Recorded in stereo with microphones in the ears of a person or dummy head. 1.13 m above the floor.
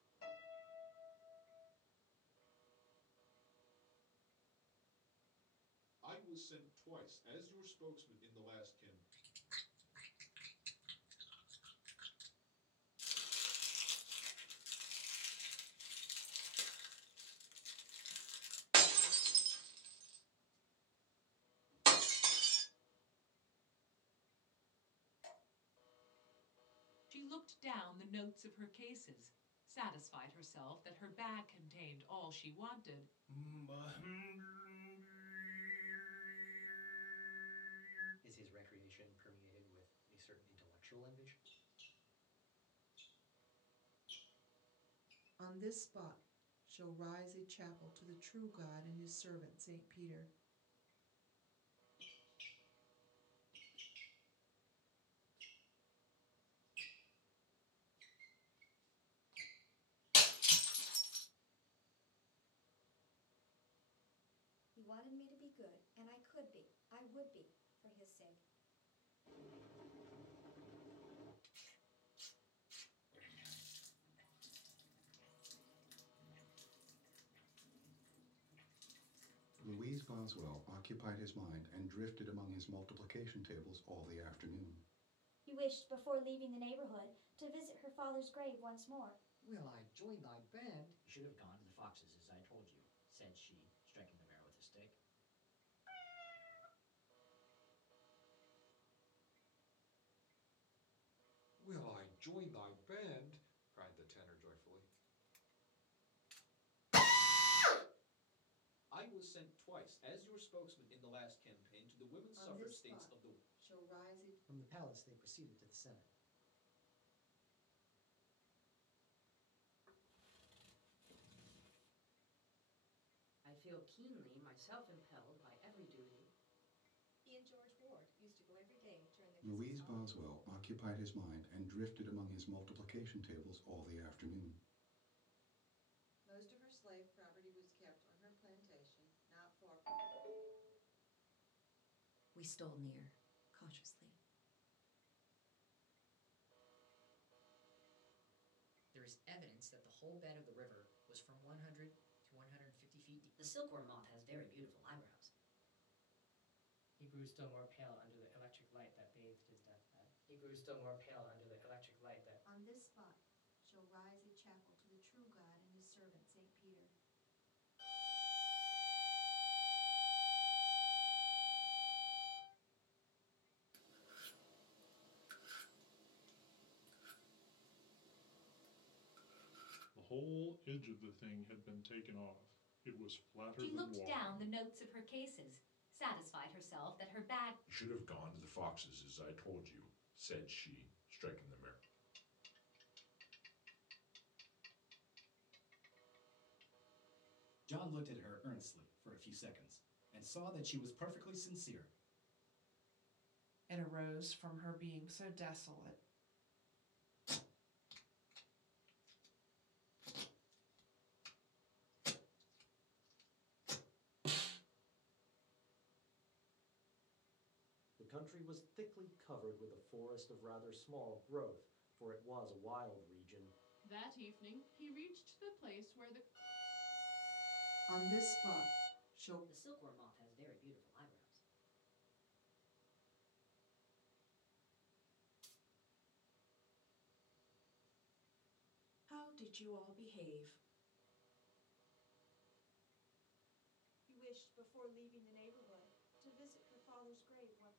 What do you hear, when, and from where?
0.2 s a piano: 75° left (ahead or behind), 1.1 m
6.0 s a man speaking: 20° right (ahead or behind), 0.9 m
9.1 s chewing: 15° right (ahead or behind), 0.5 m
13.0 s chopping: 30° left (ahead or behind), 0.6 m
18.7 s breaking glass: 25° right (ahead or behind), 0.6 m
25.2 s dripping: 60° left (ahead or behind), 1.6 m
27.1 s a woman speaking: 65° left (ahead or behind), 0.7 m
33.3 s singing: 40° left (ahead or behind), 0.7 m
38.2 s a man speaking: 35° left (ahead or behind), 0.7 m
41.4 s a squeak: 65° left (ahead or behind), 1.6 m
45.4 s a woman speaking: 45° right (ahead or behind), 0.5 m
52.0 s a squeak: 5° left (ahead or behind), 1.6 m
53.5 s a squeak: 50° right (ahead or behind), 0.7 m
60.1 s breaking glass: 55° left (ahead or behind), 1.8 m
64.8 s a woman speaking: 80° left, 0.9 m
69.3 s boiling: 30° left (ahead or behind), 0.7 m
71.4 s tearing paper: 10° right (ahead or behind), 1.2 m
73.1 s a running tap: 45° left (ahead or behind), 0.9 m
79.6 s a man speaking: 20° right (ahead or behind), 0.6 m
85.5 s a woman speaking: 25° right (ahead or behind), 0.6 m
89.4 s a man speaking: 20° left (ahead or behind), 0.9 m
91.0 s a man speaking: 85° left, 1.2 m
95.9 s a cat meowing: 30° left (ahead or behind), 1.2 m
101.6 s a man speaking: 50° left (ahead or behind), 0.7 m
104.9 s a camera shutter: 5° left (ahead or behind), 0.8 m
106.9 s a drill: 50° left (ahead or behind), 0.9 m
108.9 s a man speaking: 35° left (ahead or behind), 0.6 m
112.4 s a woman speaking: 15° left (ahead or behind), 1.5 m
114.5 s a man speaking: 10° right (ahead or behind), 0.5 m
119.9 s footsteps: 5° right (ahead or behind), 1.5 m; by 121.9 s 25° left (ahead or behind), 1.2 m
123.4 s a man speaking: 30° right (ahead or behind), 0.8 m
127.2 s a woman speaking: 35° right (ahead or behind), 1.2 m
129.4 s a man speaking: 60° right (ahead or behind), 1.2 m
136.2 s a woman speaking: 10° left (ahead or behind), 1.4 m
139.9 s a ringtone: 25° left (ahead or behind), 1.6 m
142.3 s a woman speaking: 55° left (ahead or behind), 0.6 m
148.9 s a man speaking: 45° right (ahead or behind), 0.7 m
153.4 s a man speaking: 45° right (ahead or behind), 1.0 m
157.0 s a man speaking: 65° left (ahead or behind), 1.1 m
160.3 s a man speaking: 20° left (ahead or behind), 1.4 m
162.4 s a woman speaking: 15° left (ahead or behind), 1.7 m
167.8 s a violin: 15° left (ahead or behind), 1.6 m
173.7 s cutlery clinking: 25° right (ahead or behind), 0.6 m
179.9 s a man speaking: 30° left (ahead or behind), 0.6 m
183.6 s a woman speaking: 45° left (ahead or behind), 0.8 m
187.7 s a man speaking: 75° left (ahead or behind), 1.0 m
191.8 s cutlery clinking: 10° left (ahead or behind), 1.4 m
197.7 s a man speaking: 35° left (ahead or behind), 1.1 m
203.7 s a woman speaking: 35° right (ahead or behind), 0.5 m
207.3 s tape being pulled: 15° left (ahead or behind), 0.9 m
214.2 s a snare drum: 30° right (ahead or behind), 0.5 m
218.0 s a man speaking: 5° right (ahead or behind), 0.5 m
223.8 s a woman speaking: 45° left (ahead or behind), 0.7 m
226.3 s a violin: 25° left (ahead or behind), 0.8 m
227.9 s a woman speaking: 80° left, 1.4 m
229.5 s a man speaking: 20° left (ahead or behind), 0.6 m
235.4 s a dropped coin: 5° left (ahead or behind), 1.0 m
239.1 s a woman speaking: 5° left (ahead or behind), 1.2 m
244.1 s a woman speaking: 80° left, 1.0 m